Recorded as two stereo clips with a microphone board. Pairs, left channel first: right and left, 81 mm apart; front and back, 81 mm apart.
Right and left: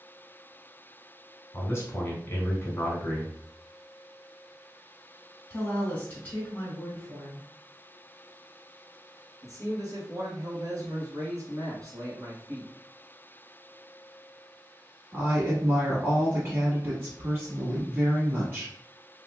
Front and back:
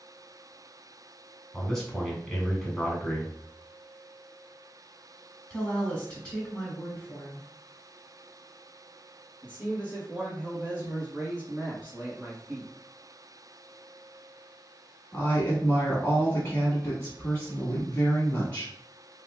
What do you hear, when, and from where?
1.5 s a man speaking: 80° right, 1.3 m
5.5 s a woman speaking: 55° right, 1.4 m
9.4 s a man speaking: 115° left, 1.8 m
15.1 s a woman speaking: 50° left, 1.2 m